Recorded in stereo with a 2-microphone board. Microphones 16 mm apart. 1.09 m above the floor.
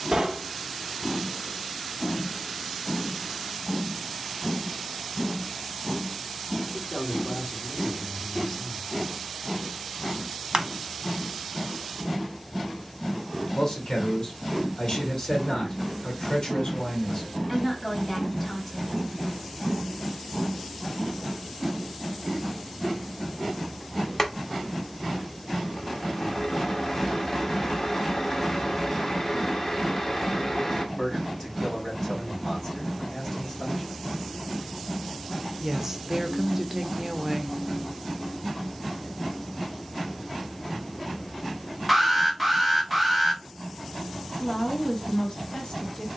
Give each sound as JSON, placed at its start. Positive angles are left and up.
{"t": 0.1, "sound": "knocking", "side_deg": -45, "distance_m": 0.6}
{"t": 6.7, "sound": "a man speaking", "side_deg": 40, "distance_m": 2.5}
{"t": 10.5, "sound": "crushing", "side_deg": -55, "distance_m": 0.9}
{"t": 13.5, "sound": "a man speaking", "side_deg": 50, "distance_m": 2.5}
{"t": 17.5, "sound": "a woman speaking", "side_deg": 10, "distance_m": 1.7}
{"t": 24.2, "sound": "boiling", "side_deg": 30, "distance_m": 0.9}
{"t": 30.9, "sound": "a man speaking", "side_deg": 25, "distance_m": 2.0}
{"t": 35.6, "sound": "a woman speaking", "side_deg": -25, "distance_m": 0.6}
{"t": 41.9, "sound": "an alarm", "side_deg": -5, "distance_m": 1.0}
{"t": 44.4, "sound": "a woman speaking", "side_deg": 50, "distance_m": 1.2}